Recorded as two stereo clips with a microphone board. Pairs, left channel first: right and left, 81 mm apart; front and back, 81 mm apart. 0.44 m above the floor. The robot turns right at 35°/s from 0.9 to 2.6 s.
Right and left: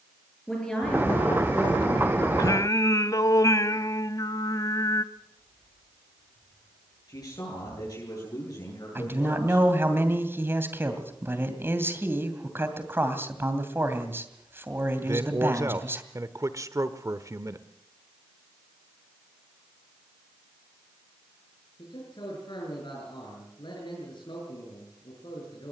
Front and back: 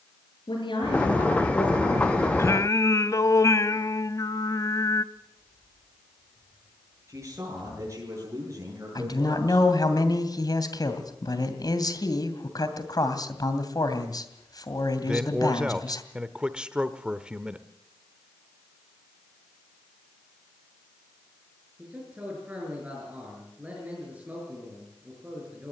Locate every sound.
0.5 s a woman speaking: 10° right, 9.5 m; by 2.3 s 40° left, 9.5 m
2.4 s singing: 55° right, 0.7 m; by 5.0 s 45° right, 0.7 m
5.1 s footsteps: 105° right, 9.5 m; by 8.0 s 90° right, 7.5 m
7.1 s a man speaking: 130° right, 9 m
8.9 s a man speaking: 30° left, 2.5 m
15.0 s a man speaking: 105° left, 1.1 m
21.8 s a man speaking: 110° right, 6.5 m